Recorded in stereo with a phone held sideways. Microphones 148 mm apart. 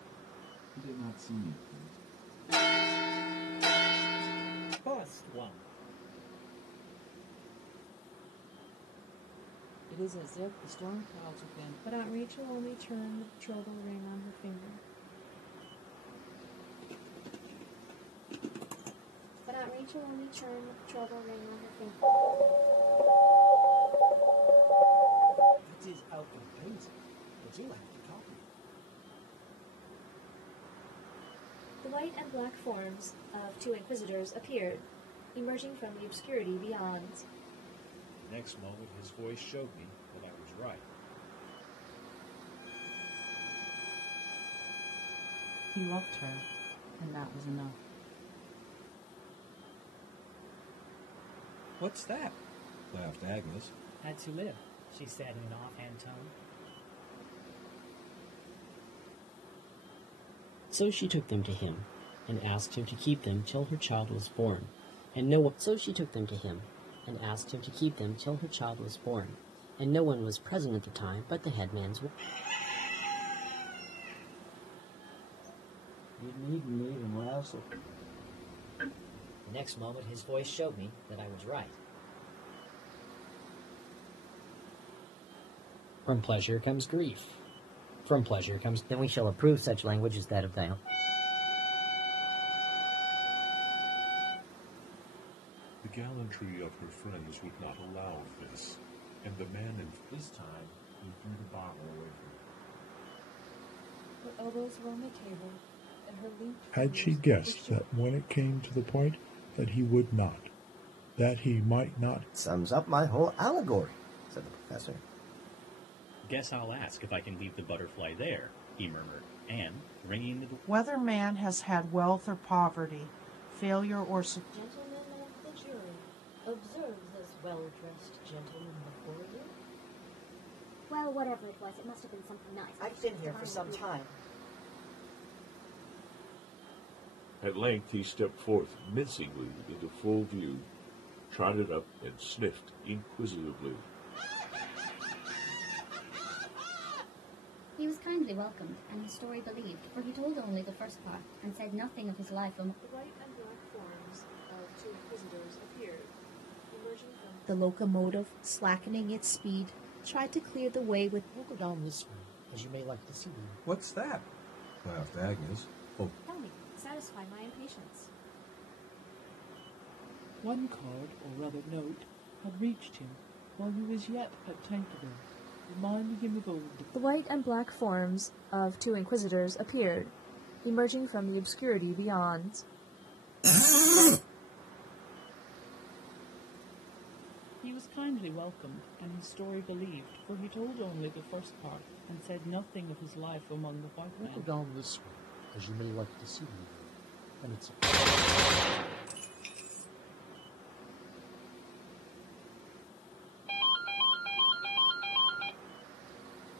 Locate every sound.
0.8 s a man speaking: 45° right (ahead or behind), 2.5 m
2.5 s a bell: 30° left (ahead or behind), 1.8 m
4.8 s a man speaking: 65° left (ahead or behind), 1.5 m
9.9 s a woman speaking: 45° left (ahead or behind), 1.2 m
11.8 s a woman speaking: 75° left (ahead or behind), 0.8 m
16.8 s chewing: 35° right (ahead or behind), 1.3 m
19.5 s a woman speaking: 65° right (ahead or behind), 1.4 m
22.0 s an alarm: 70° left (ahead or behind), 1.2 m
25.7 s a man speaking: 40° right (ahead or behind), 1.4 m
31.8 s a woman speaking: 55° left (ahead or behind), 1.4 m
38.2 s a man speaking: 75° left (ahead or behind), 1.3 m
42.6 s a violin: 15° left (ahead or behind), 0.8 m
45.8 s a woman speaking: 25° right (ahead or behind), 1.1 m
51.8 s a man speaking: 60° right (ahead or behind), 0.6 m
54.0 s a man speaking: 60° right (ahead or behind), 1.0 m
60.7 s a man speaking: 50° left (ahead or behind), 0.7 m
65.6 s a man speaking: 30° right (ahead or behind), 0.5 m
72.2 s a bird: 65° left (ahead or behind), 0.9 m
76.2 s a man speaking: 25° left (ahead or behind), 0.9 m
77.7 s ticking: 5° right (ahead or behind), 1.1 m
79.5 s a man speaking: 50° right (ahead or behind), 1.3 m
86.1 s a man speaking: 40° left (ahead or behind), 0.7 m
88.9 s a man speaking: 15° right (ahead or behind), 0.6 m
90.8 s a trumpet: 45° left (ahead or behind), 0.8 m
95.8 s a man speaking: 75° left (ahead or behind), 1.1 m
100.1 s a man speaking: 40° left (ahead or behind), 1.2 m
104.2 s a woman speaking: 40° right (ahead or behind), 2 m
106.7 s a man speaking: 70° left (ahead or behind), 0.5 m
112.4 s a man speaking: 20° right (ahead or behind), 0.8 m
116.2 s a man speaking: 65° left (ahead or behind), 0.7 m
120.7 s a woman speaking: 5° left (ahead or behind), 0.9 m
124.5 s a woman speaking: 45° right (ahead or behind), 2 m
130.9 s a woman speaking: 35° left (ahead or behind), 0.7 m
132.8 s a man speaking: 20° left (ahead or behind), 2 m
137.4 s a man speaking: 40° right (ahead or behind), 0.9 m
144.1 s laughter: 40° right (ahead or behind), 2.5 m
147.8 s a woman speaking: 70° right (ahead or behind), 1.3 m
152.8 s a woman speaking: 80° left, 1.4 m
157.5 s a woman speaking: 65° right (ahead or behind), 0.6 m
161.3 s a man speaking: 40° right (ahead or behind), 0.8 m
163.7 s a man speaking: 20° left (ahead or behind), 1.1 m
166.3 s a woman speaking: 10° left (ahead or behind), 2 m
170.4 s a woman speaking: 50° right (ahead or behind), 0.9 m
176.9 s a woman speaking: 25° left (ahead or behind), 0.5 m
183.4 s a zipper: 20° right (ahead or behind), 0.5 m
187.6 s a woman speaking: 60° left (ahead or behind), 0.6 m
194.2 s a man speaking: 35° right (ahead or behind), 0.6 m
197.8 s a gunshot: 5° right (ahead or behind), 0.5 m
203.5 s a ringtone: 15° left (ahead or behind), 1.9 m